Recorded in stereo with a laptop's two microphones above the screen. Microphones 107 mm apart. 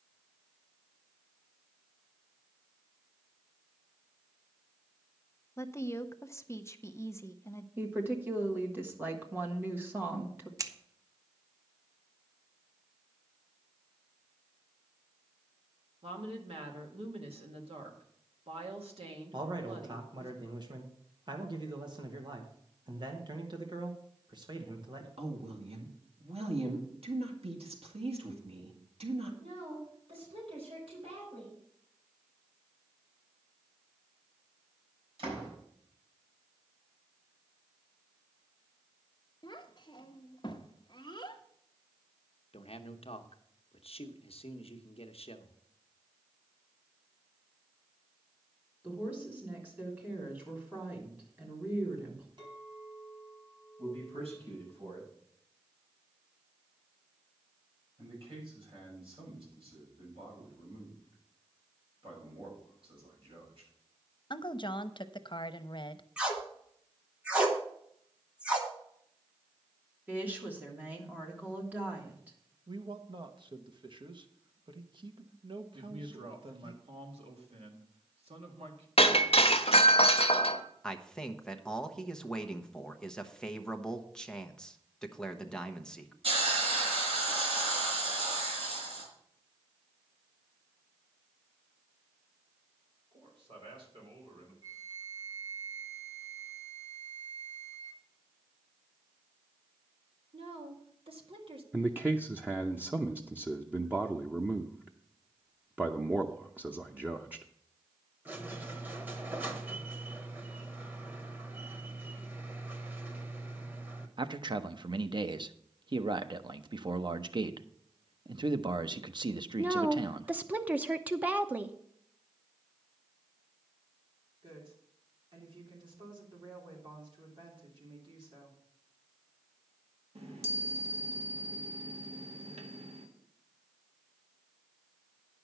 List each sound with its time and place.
5.6 s a woman speaking: 25° left (ahead or behind), 0.6 m
7.8 s a woman speaking: 20° right (ahead or behind), 1.3 m
10.6 s scissors: 30° right (ahead or behind), 0.9 m
16.0 s a woman speaking: 70° right (ahead or behind), 1.9 m
19.3 s a man speaking: 45° right (ahead or behind), 1.2 m
25.2 s a woman speaking: 70° right (ahead or behind), 2 m
29.4 s a woman speaking: 70° right (ahead or behind), 4.5 m
35.2 s a door slam: 60° right (ahead or behind), 4.5 m
39.4 s a child speaking: 45° left (ahead or behind), 0.9 m
42.5 s a man speaking: 70° left (ahead or behind), 0.9 m
48.8 s a woman speaking: 20° right (ahead or behind), 3 m
52.4 s a clink: 45° right (ahead or behind), 5 m
53.8 s a man speaking: 65° right (ahead or behind), 7 m
58.0 s a man speaking: 55° right (ahead or behind), 7 m
64.3 s a woman speaking: 50° left (ahead or behind), 0.8 m
66.2 s tape being pulled: 10° right (ahead or behind), 1.2 m
70.1 s a woman speaking: 15° right (ahead or behind), 1.8 m
72.7 s a man speaking: 50° right (ahead or behind), 1.1 m
75.7 s a man speaking: 70° right (ahead or behind), 2 m
79.0 s breaking glass: 65° left (ahead or behind), 0.9 m
80.8 s a man speaking: 5° left (ahead or behind), 0.8 m
86.2 s a hiss: 65° right (ahead or behind), 5 m
93.1 s a man speaking: 55° right (ahead or behind), 4 m
94.6 s a flute: 40° right (ahead or behind), 0.9 m
100.3 s a woman speaking: 60° right (ahead or behind), 1.6 m
101.7 s a man speaking: 15° right (ahead or behind), 0.7 m
108.2 s a squeak: 20° right (ahead or behind), 1.1 m
114.2 s a man speaking: 45° right (ahead or behind), 0.8 m
119.6 s a woman speaking: 15° right (ahead or behind), 0.7 m
124.4 s a woman speaking: 55° right (ahead or behind), 3 m
130.2 s a chime: 75° right (ahead or behind), 1.8 m